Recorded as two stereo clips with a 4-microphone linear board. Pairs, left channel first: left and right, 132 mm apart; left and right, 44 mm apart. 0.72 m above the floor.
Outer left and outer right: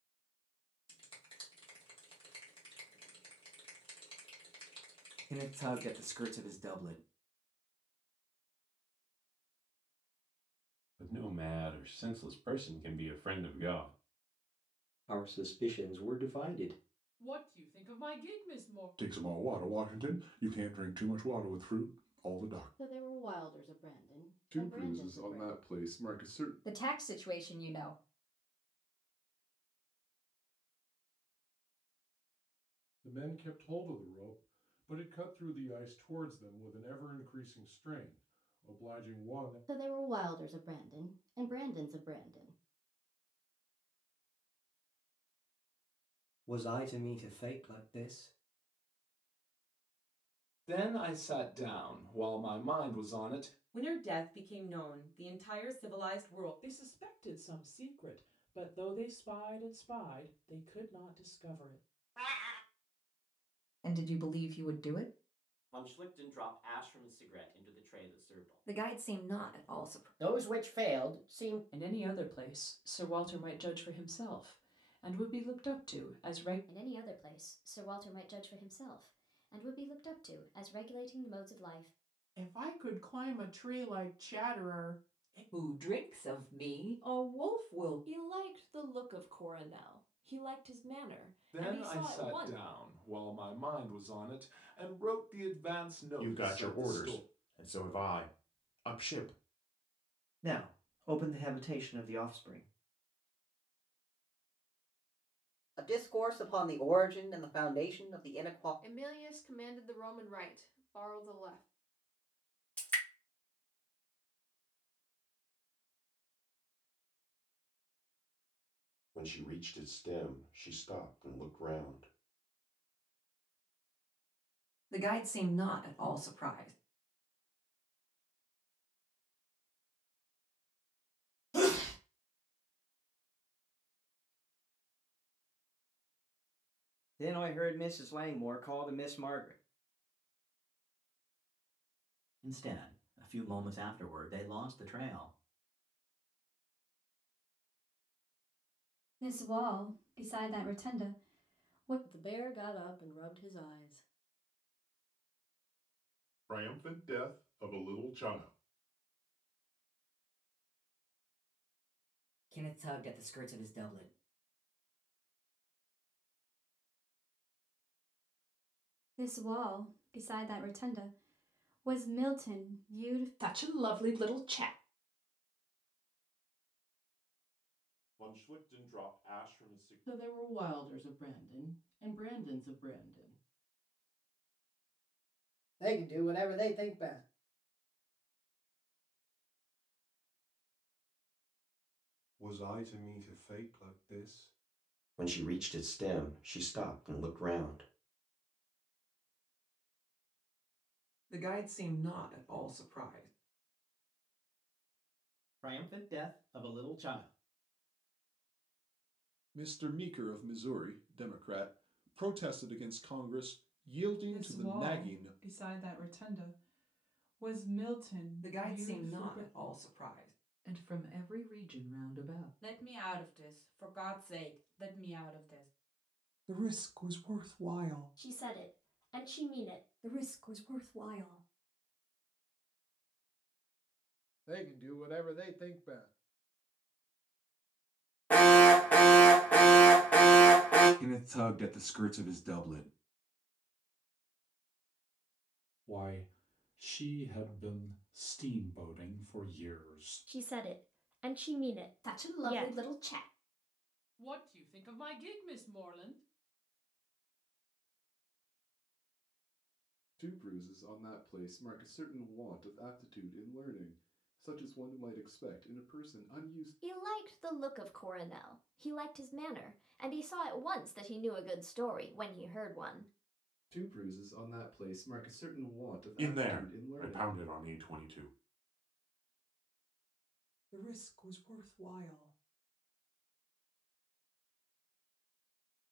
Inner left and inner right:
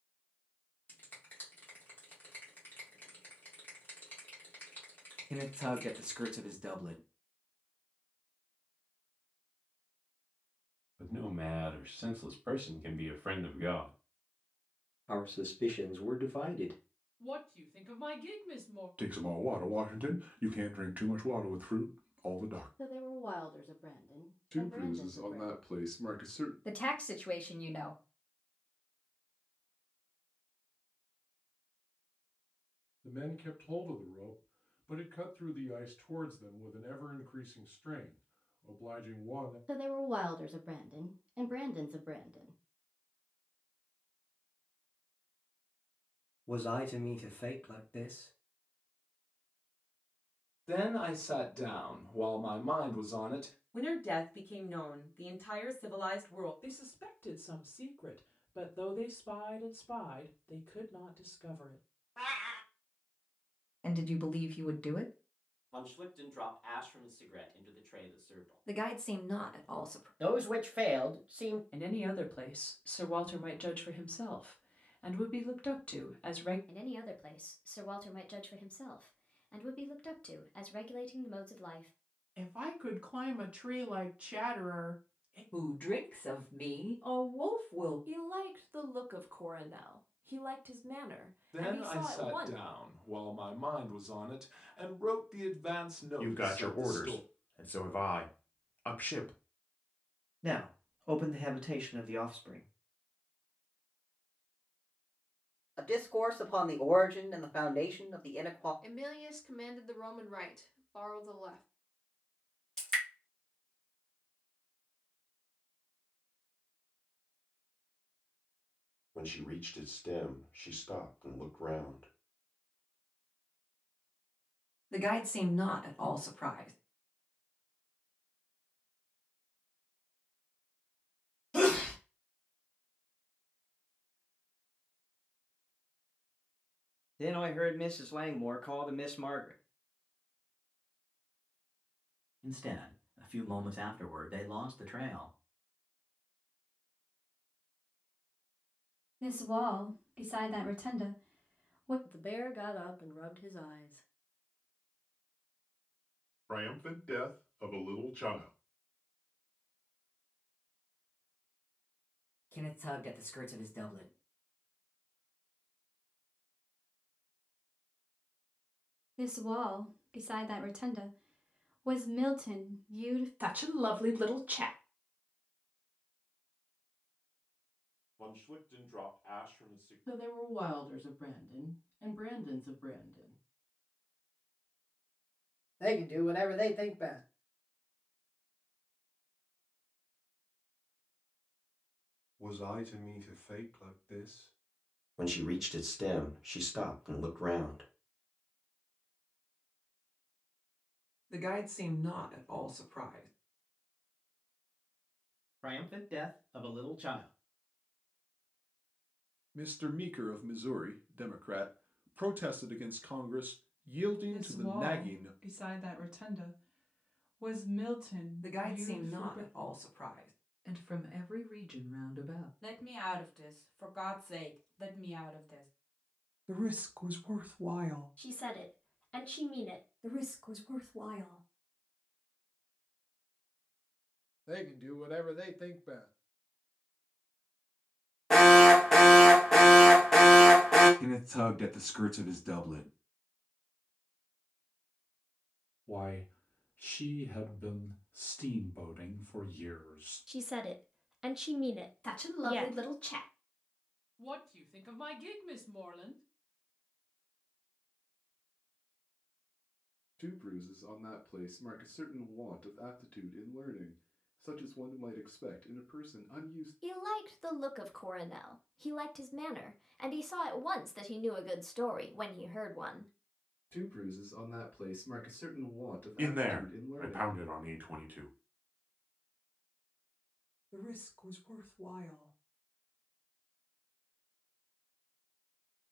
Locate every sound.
0.9 s a finger snap: 40° left (ahead or behind), 1.3 m
5.3 s a man speaking: 20° right (ahead or behind), 0.7 m
11.0 s a man speaking: 35° right (ahead or behind), 0.8 m
15.1 s a man speaking: 45° left (ahead or behind), 1.4 m
17.2 s a woman speaking: 20° left (ahead or behind), 1.4 m
19.0 s a man speaking: 35° right (ahead or behind), 0.8 m
22.8 s a woman speaking: 50° left (ahead or behind), 0.8 m
24.5 s a man speaking: 10° left (ahead or behind), 0.7 m
26.6 s a woman speaking: 30° left (ahead or behind), 0.8 m
33.0 s a man speaking: 55° left (ahead or behind), 2 m
39.7 s a woman speaking: 30° right (ahead or behind), 0.7 m
46.5 s a man speaking: 40° left (ahead or behind), 0.7 m
50.7 s a man speaking: 20° left (ahead or behind), 2.0 m
53.7 s a woman speaking: 55° left (ahead or behind), 1.9 m
56.6 s a woman speaking: 60° left (ahead or behind), 1.8 m
62.2 s a cat meowing: centre (ahead or behind), 0.7 m
63.8 s a woman speaking: 30° left (ahead or behind), 0.6 m
65.7 s a man speaking: 15° left (ahead or behind), 1.7 m
68.7 s a woman speaking: 15° left (ahead or behind), 0.7 m
70.2 s a man speaking: 25° right (ahead or behind), 0.9 m
71.7 s a woman speaking: 30° left (ahead or behind), 0.9 m
76.7 s a woman speaking: 30° left (ahead or behind), 0.8 m
82.4 s a woman speaking: 30° right (ahead or behind), 1.0 m
85.5 s a woman speaking: 35° left (ahead or behind), 1.2 m
88.1 s a woman speaking: 50° right (ahead or behind), 0.7 m
91.5 s a man speaking: 15° right (ahead or behind), 0.9 m
96.2 s a man speaking: 45° left (ahead or behind), 0.7 m
100.4 s a man speaking: 15° right (ahead or behind), 0.9 m
105.8 s a man speaking: 30° left (ahead or behind), 1.6 m
108.8 s a woman speaking: 10° left (ahead or behind), 0.9 m
112.8 s dripping: 10° left (ahead or behind), 1.4 m
119.2 s a man speaking: 40° left (ahead or behind), 1.7 m
124.9 s a woman speaking: 25° left (ahead or behind), 1.3 m
131.5 s a sneeze: 25° left (ahead or behind), 1.3 m
137.2 s a man speaking: 20° left (ahead or behind), 0.6 m
142.4 s a man speaking: 25° right (ahead or behind), 1.0 m
149.2 s a woman speaking: 25° right (ahead or behind), 1.1 m
152.1 s a woman speaking: 40° left (ahead or behind), 0.6 m
156.5 s a man speaking: 30° left (ahead or behind), 1.8 m
162.5 s a man speaking: 60° left (ahead or behind), 1.5 m
169.2 s a woman speaking: 20° right (ahead or behind), 0.7 m
173.4 s a woman speaking: 40° right (ahead or behind), 0.8 m
178.2 s a man speaking: 50° left (ahead or behind), 1.1 m
180.1 s a woman speaking: 50° left (ahead or behind), 2 m
185.8 s a man speaking: 45° left (ahead or behind), 1.6 m
192.4 s a man speaking: 45° left (ahead or behind), 1.9 m
195.2 s a man speaking: 5° right (ahead or behind), 1.2 m
201.3 s a woman speaking: 5° left (ahead or behind), 2 m
205.6 s a man speaking: 25° right (ahead or behind), 0.8 m
209.6 s a man speaking: 45° right (ahead or behind), 0.6 m
214.3 s a woman speaking: 15° right (ahead or behind), 1.2 m
218.4 s a woman speaking: 60° left (ahead or behind), 1.3 m
220.7 s a woman speaking: 10° right (ahead or behind), 0.9 m
222.6 s a woman speaking: 10° left (ahead or behind), 2.0 m
226.5 s a woman speaking: 35° right (ahead or behind), 0.6 m
228.2 s a woman speaking: 30° left (ahead or behind), 1.1 m
230.0 s a woman speaking: 5° right (ahead or behind), 1.2 m
234.5 s a man speaking: 10° left (ahead or behind), 0.5 m
238.3 s an alarm: 10° left (ahead or behind), 0.8 m
241.0 s a man speaking: 5° left (ahead or behind), 1.5 m
245.9 s a man speaking: 50° left (ahead or behind), 1.5 m
250.3 s a woman speaking: 10° right (ahead or behind), 0.5 m
252.0 s a woman speaking: 25° left (ahead or behind), 1.1 m
254.2 s a woman speaking: centre (ahead or behind), 1.0 m
260.2 s a man speaking: 35° left (ahead or behind), 0.7 m
266.8 s a woman speaking: 5° left (ahead or behind), 0.5 m
273.7 s a man speaking: 50° left (ahead or behind), 2.0 m
276.2 s a man speaking: 40° right (ahead or behind), 0.7 m
280.7 s a woman speaking: 45° left (ahead or behind), 1.4 m